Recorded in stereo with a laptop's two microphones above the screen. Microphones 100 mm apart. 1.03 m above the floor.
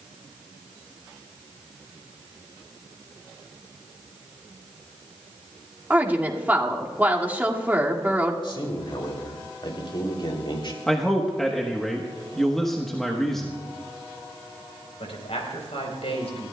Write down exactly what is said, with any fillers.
Argument followed, while the chauffeur burrowed. Soon, however, I became again anxious. I hope, at any rate, you'll listen to my reason. But if after five days you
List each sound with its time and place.
5.9 s a woman speaking: 20° right (ahead or behind), 2 m
8.4 s a man speaking: 55° left (ahead or behind), 3 m
10.9 s a man speaking: 5° left (ahead or behind), 1.0 m
15.0 s a man speaking: 85° left, 4 m